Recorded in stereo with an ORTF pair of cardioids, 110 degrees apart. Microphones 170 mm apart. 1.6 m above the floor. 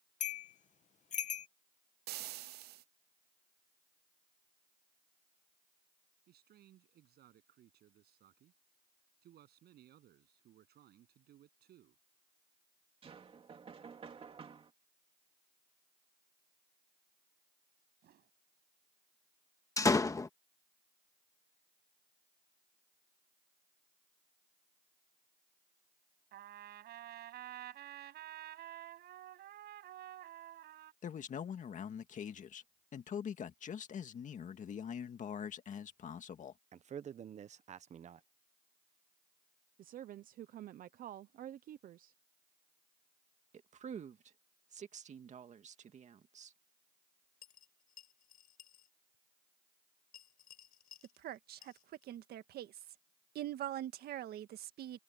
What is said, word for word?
A strange, exotic creature, this Saki, to us many others who were trying to do it too. There was no one around the cages, and Toby got just as near to the iron bars as possible. And further than this, ask me not. The servants who come at my call are the keepers. It proved sixteen dollars to the ounce. The perch have quickened their pace. Involuntarily, the speed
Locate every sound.
0.2 s a bell: 45° left
2.1 s frying: 70° right
6.3 s a man speaking: 65° right
13.0 s knocking: 30° right
18.0 s a whoosh: 65° right
19.8 s a door slam: 20° left
26.3 s a trumpet: 65° right
31.0 s a man speaking: 45° left
36.7 s a man speaking: 40° right
39.8 s a woman speaking: 55° right
43.5 s a woman speaking: 40° right
47.4 s a dropped coin: 65° left
51.0 s a woman speaking: 65° right